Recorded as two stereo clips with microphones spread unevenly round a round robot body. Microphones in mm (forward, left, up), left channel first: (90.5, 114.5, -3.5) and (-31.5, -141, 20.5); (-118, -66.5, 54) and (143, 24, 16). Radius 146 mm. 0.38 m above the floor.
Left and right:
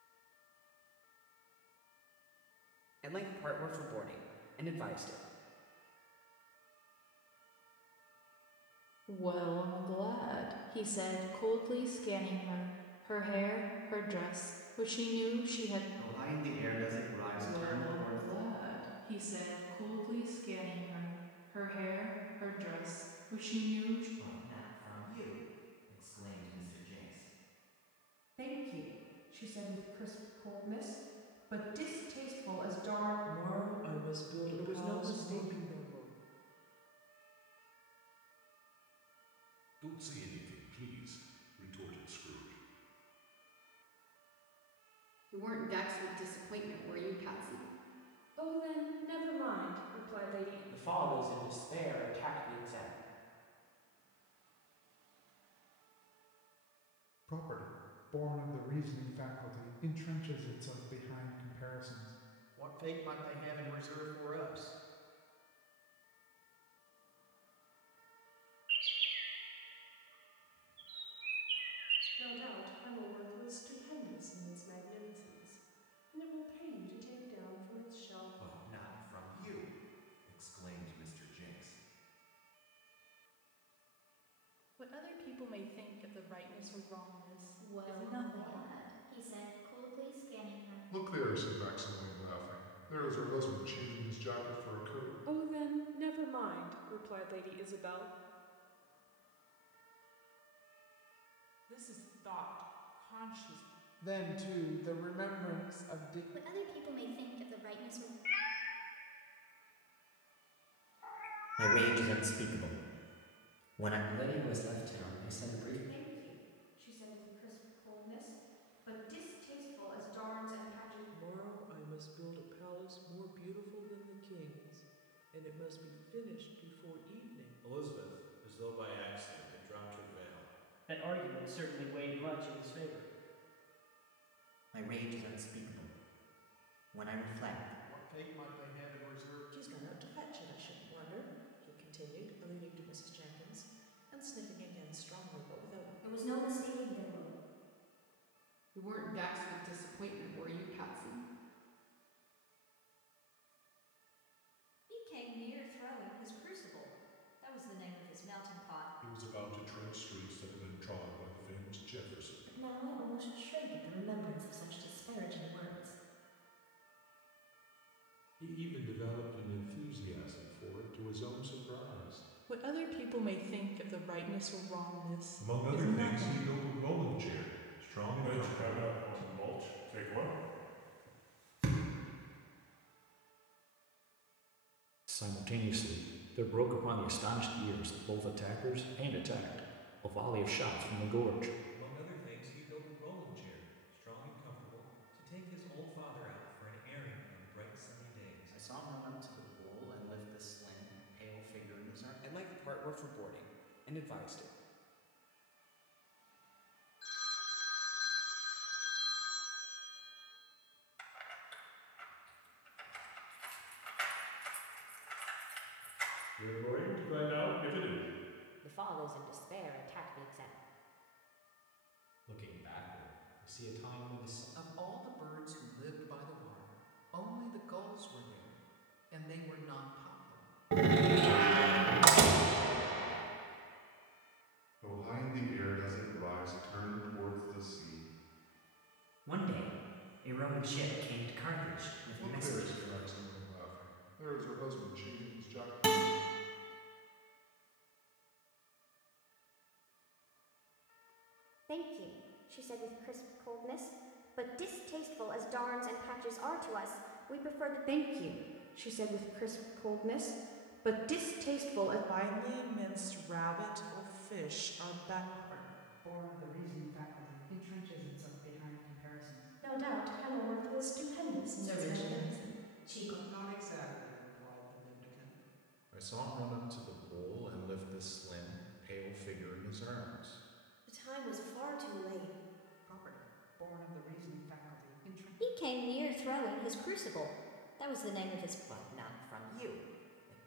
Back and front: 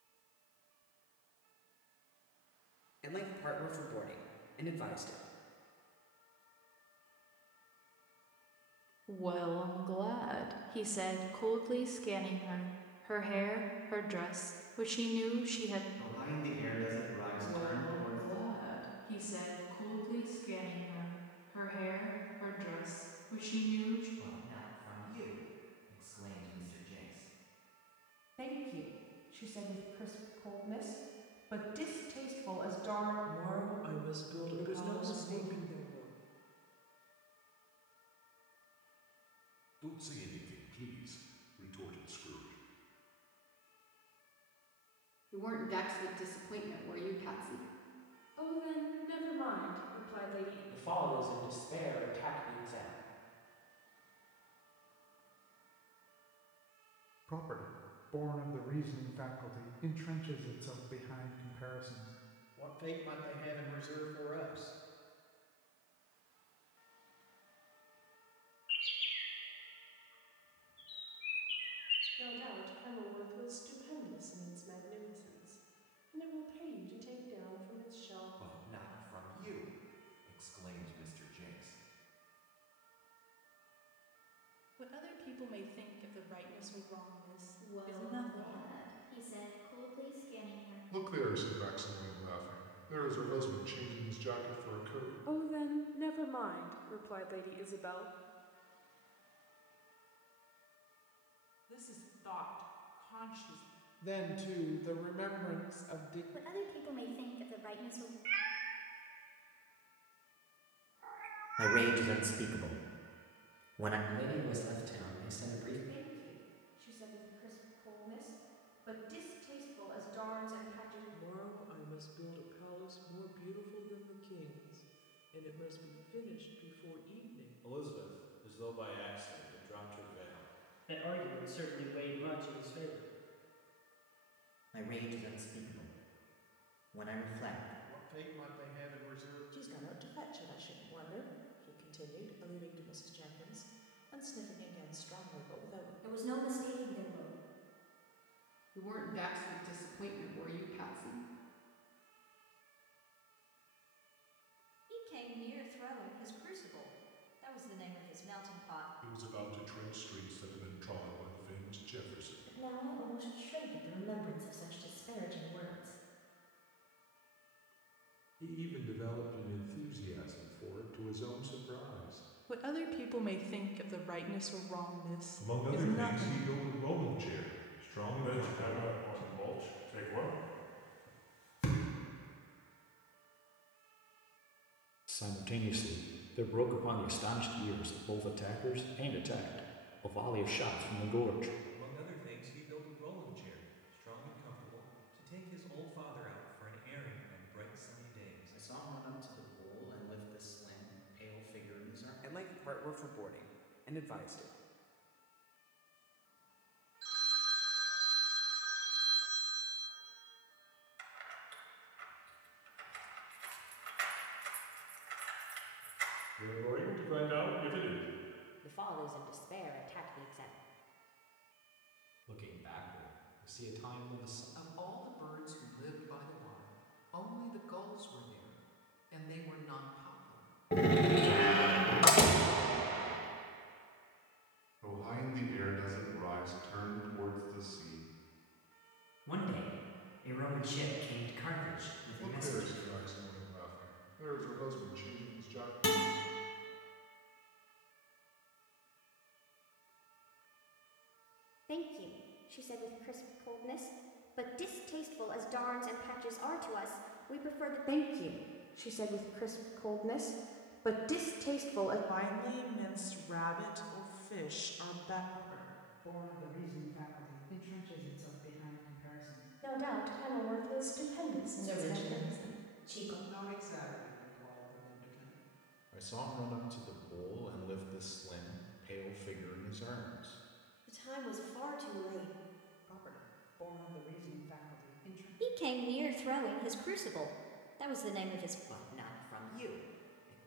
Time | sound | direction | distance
3.0 | a man speaking | 155° left | 1.1 m
9.1 | a woman speaking | 90° left | 0.8 m
16.0 | a man speaking | 150° right | 3.5 m
17.3 | a woman speaking | straight behind | 3.5 m
24.2 | a man speaking | 40° left | 3 m
28.4 | a woman speaking | 60° right | 2 m
33.3 | a woman speaking | 5° left | 2 m
34.6 | a woman speaking | 155° left | 1.1 m
39.8 | a man speaking | 90° right | 1.6 m
45.3 | a woman speaking | 95° right | 1.5 m
48.4 | a woman speaking | 175° right | 1.4 m
50.7 | a woman speaking | 130° left | 2.5 m
57.3 | a man speaking | 105° left | 1.0 m
62.6 | a man speaking | 115° right | 2 m
68.7 | a bird | 130° right | 1.3 m
72.2 | a woman speaking | 70° left | 2 m
78.4 | a man speaking | 80° left | 1.9 m
84.8 | a woman speaking | 30° right | 1.5 m
87.6 | a woman speaking | 130° right | 1.7 m
90.9 | a man speaking | 55° left | 1.9 m
95.3 | a woman speaking | 70° right | 0.8 m
101.7 | a woman speaking | 155° right | 1.1 m
104.0 | a woman speaking | 135° left | 1.0 m
106.3 | a woman speaking | 70° right | 1.4 m
108.2 | a cat meowing | 60° left | 0.7 m
111.6 | a man speaking | 75° left | 1.1 m
114.1 | a man speaking | 5° right | 3.5 m
115.9 | a woman speaking | 70° left | 4 m
121.1 | a woman speaking | 150° right | 1.1 m
127.6 | a man speaking | 100° right | 1.4 m
130.9 | a man speaking | 155° left | 1.9 m
134.7 | a man speaking | 110° right | 1.8 m
137.8 | a man speaking | 60° left | 2 m
139.5 | a woman speaking | 85° right | 1.3 m
146.0 | a woman speaking | 50° left | 3.5 m
148.8 | a woman speaking | 145° right | 1.3 m
154.9 | a woman speaking | 40° left | 2.5 m
159.0 | a man speaking | 15° left | 2.5 m
162.5 | a woman speaking | 100° right | 1.7 m
168.4 | a man speaking | 115° left | 1.7 m
172.5 | a woman speaking | 60° right | 0.8 m
175.4 | a man speaking | 125° right | 1.4 m
178.2 | hammering | 170° right | 2 m
185.1 | a man speaking | 125° right | 1.0 m
191.7 | a man speaking | 35° left | 1.7 m
198.5 | a man speaking | 120° right | 2.5 m
202.2 | a man speaking | 110° left | 0.9 m
207.0 | a phone ringing | 20° left | 1.6 m
211.0 | keys jangling | 20° right | 1.2 m
216.4 | a man speaking | 30° left | 2 m
218.6 | a woman speaking | 130° right | 0.9 m
222.3 | a man speaking | 30° left | 2.5 m
224.6 | a woman speaking | 155° right | 1.5 m
230.7 | a door slam | 105° right | 1.8 m
234.8 | a man speaking | 15° left | 3.5 m
239.3 | a man speaking | 155° right | 3 m
242.2 | a man speaking | 45° right | 1.9 m
245.8 | a guitar | 150° left | 1.1 m
251.7 | a woman speaking | 165° left | 0.9 m
257.9 | a woman speaking | 80° right | 0.8 m
262.1 | a woman speaking | 145° right | 0.9 m
265.3 | a man speaking | 135° right | 2.5 m
269.6 | a woman speaking | 75° right | 2 m
271.6 | a woman speaking | 75° left | 2.0 m
273.3 | a woman speaking | 155° right | 3 m
275.9 | a man speaking | 105° right | 1.3 m
280.9 | a woman speaking | 100° right | 1.5 m
282.9 | a man speaking | 95° right | 2.0 m
285.4 | a woman speaking | 25° left | 0.9 m
288.7 | a man speaking | 170° left | 1.1 m